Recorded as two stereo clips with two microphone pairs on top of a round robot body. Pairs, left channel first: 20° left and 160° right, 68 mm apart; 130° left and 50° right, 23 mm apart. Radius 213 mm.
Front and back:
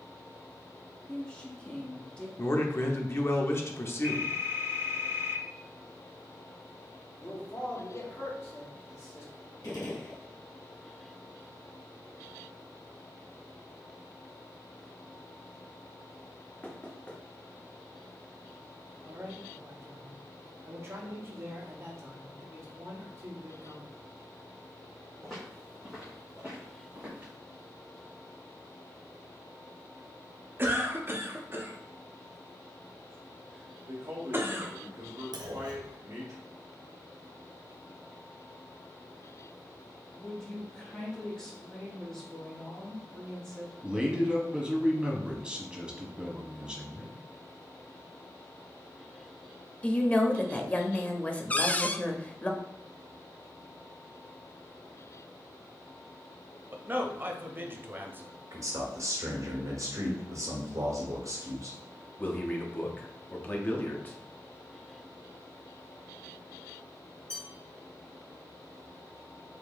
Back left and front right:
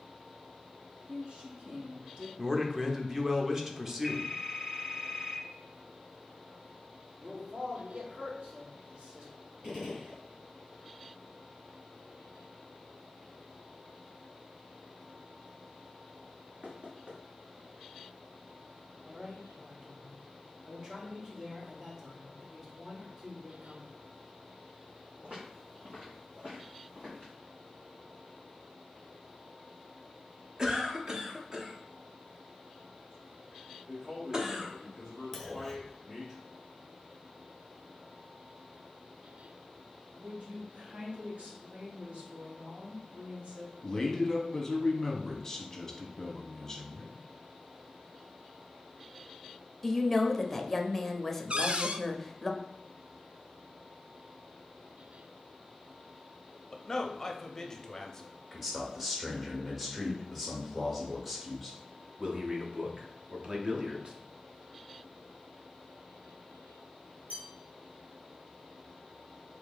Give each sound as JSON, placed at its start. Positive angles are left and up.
{"t": 1.1, "sound": "a woman speaking", "azimuth_deg": -35, "distance_m": 1.4}
{"t": 2.4, "sound": "a man speaking", "azimuth_deg": 20, "distance_m": 1.0}
{"t": 4.0, "sound": "a phone ringing", "azimuth_deg": -115, "distance_m": 1.1}
{"t": 7.2, "sound": "a man speaking", "azimuth_deg": -15, "distance_m": 1.8}
{"t": 9.6, "sound": "a gunshot", "azimuth_deg": 0, "distance_m": 1.9}
{"t": 16.6, "sound": "knocking", "azimuth_deg": -35, "distance_m": 1.3}
{"t": 19.0, "sound": "a man speaking", "azimuth_deg": -120, "distance_m": 1.5}
{"t": 25.2, "sound": "footsteps", "azimuth_deg": -60, "distance_m": 1.6}
{"t": 30.6, "sound": "a cough", "azimuth_deg": -110, "distance_m": 1.1}
{"t": 33.9, "sound": "a man speaking", "azimuth_deg": -125, "distance_m": 1.6}
{"t": 35.3, "sound": "a clunk", "azimuth_deg": -160, "distance_m": 0.6}
{"t": 40.1, "sound": "a woman speaking", "azimuth_deg": -55, "distance_m": 2.0}
{"t": 43.8, "sound": "a man speaking", "azimuth_deg": 125, "distance_m": 1.2}
{"t": 49.8, "sound": "a woman speaking", "azimuth_deg": 60, "distance_m": 0.9}
{"t": 51.5, "sound": "a cupboard door", "azimuth_deg": -25, "distance_m": 0.6}
{"t": 56.7, "sound": "a man speaking", "azimuth_deg": 155, "distance_m": 0.9}
{"t": 58.5, "sound": "a man speaking", "azimuth_deg": -140, "distance_m": 1.6}
{"t": 62.2, "sound": "a man speaking", "azimuth_deg": -20, "distance_m": 1.1}
{"t": 67.3, "sound": "a bell", "azimuth_deg": -55, "distance_m": 1.7}